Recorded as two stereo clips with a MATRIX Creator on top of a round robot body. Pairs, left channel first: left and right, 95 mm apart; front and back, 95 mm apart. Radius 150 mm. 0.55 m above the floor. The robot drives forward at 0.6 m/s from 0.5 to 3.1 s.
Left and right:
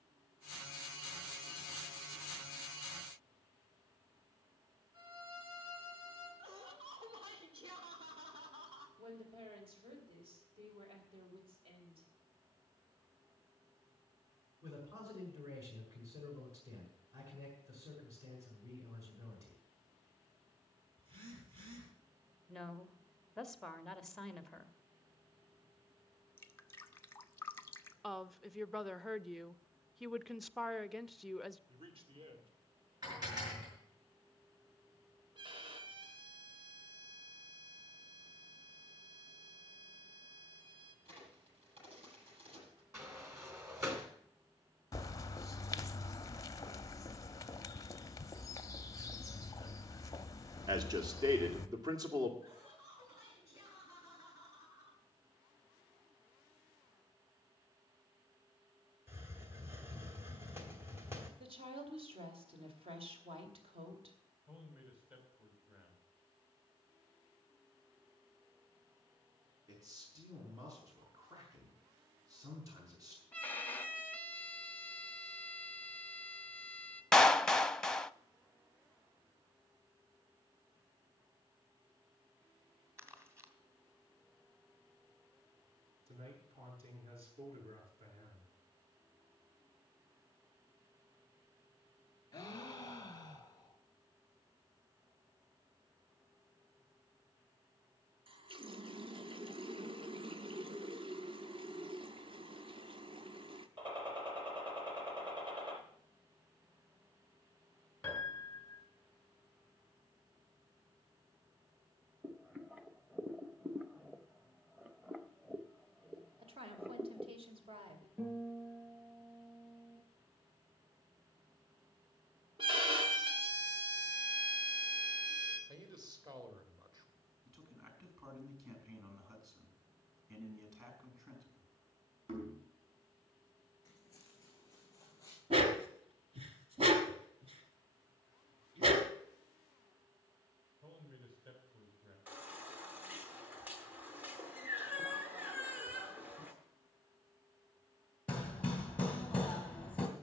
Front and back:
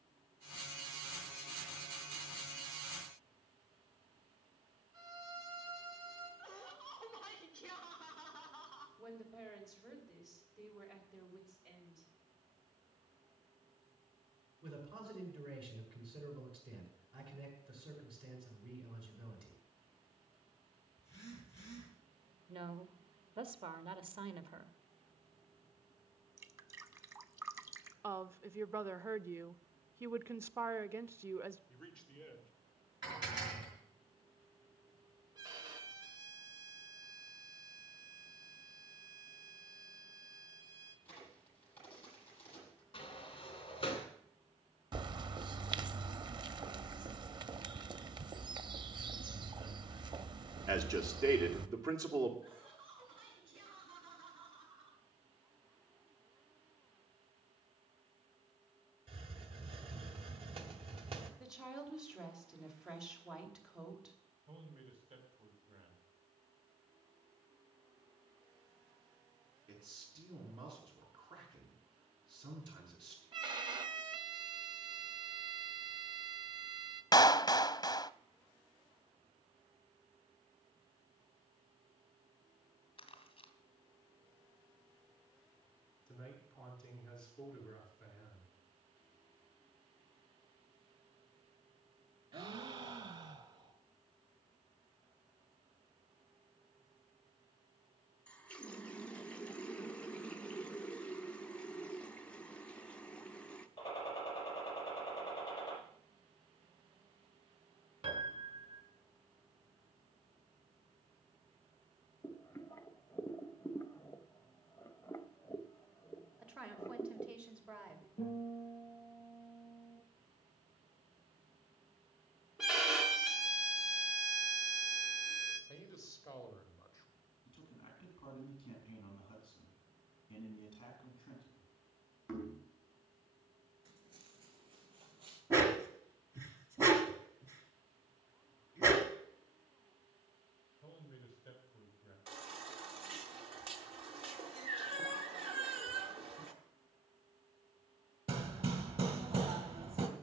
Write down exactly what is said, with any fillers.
When the parents heard this, they were at their wits' end. With a positive duration of considerable extent, I connect the circumstance of re-eligibility. No, thus far not a sign of her. Of, if your brother heard you, he would conspire against you as you reach the end. As just stated, the principle of The child was dressed in a fresh white coat. Cohen made a step towards Grant. Its steel muscles were cracking. Sometimes it's... Tonight, Ponting has photographed the hand. Triumph when temptation's bride. I need a scholar in much. He took an active part in the campaign on the Hudson and in the attack on Trenton. Cohen made a step towards Grant.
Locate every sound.
4.9 s a violin: 135° right, 4.5 m
6.4 s laughter: 80° right, 2.5 m
9.0 s a woman speaking: 95° right, 4 m
14.6 s a man speaking: 150° right, 7.5 m
21.0 s a phone buzzing: 60° right, 3.5 m
22.5 s a woman speaking: 175° left, 1.2 m
26.4 s dripping: 140° left, 1.2 m
28.0 s a woman speaking: straight behind, 0.7 m
31.7 s a man speaking: 80° right, 2.5 m
33.0 s dishes clattering: 140° right, 6.5 m
35.4 s a violin: 130° right, 1.2 m
41.0 s a crack: 70° right, 7.5 m
42.9 s a sliding door: 30° right, 3.5 m
44.9 s a bird: 145° left, 0.7 m
50.7 s a man speaking: 135° right, 2.5 m
52.4 s laughter: 150° right, 7.5 m
59.1 s a hiss: 155° right, 2 m
61.4 s a woman speaking: 95° right, 3 m
64.5 s a man speaking: 165° right, 4.5 m
69.7 s a man speaking: 145° right, 6 m
73.3 s a violin: 155° left, 1.2 m
77.1 s a clap: 10° left, 0.7 m
83.0 s crumpling: 30° right, 1.7 m
86.1 s a man speaking: 80° right, 7.5 m
92.3 s a gasp: 145° left, 1.7 m
98.3 s a running tap: 75° right, 1.0 m
103.8 s a gunshot: 55° right, 6 m
108.0 s a piano: 160° left, 4 m
112.2 s boiling: 20° right, 1.0 m
116.4 s a woman speaking: 100° right, 2.5 m
118.2 s a guitar: 25° right, 4 m
122.6 s a violin: 95° right, 2.5 m
125.7 s a man speaking: 50° right, 2.5 m
127.5 s a man speaking: 35° right, 5.5 m
132.3 s knocking: 95° right, 5 m
133.8 s footsteps: 150° left, 2.5 m
135.5 s a dog barking: 115° right, 1.2 m
140.8 s a man speaking: 60° right, 5 m
142.3 s a baby crying: 165° right, 1.7 m
148.3 s hammering: 165° left, 2.5 m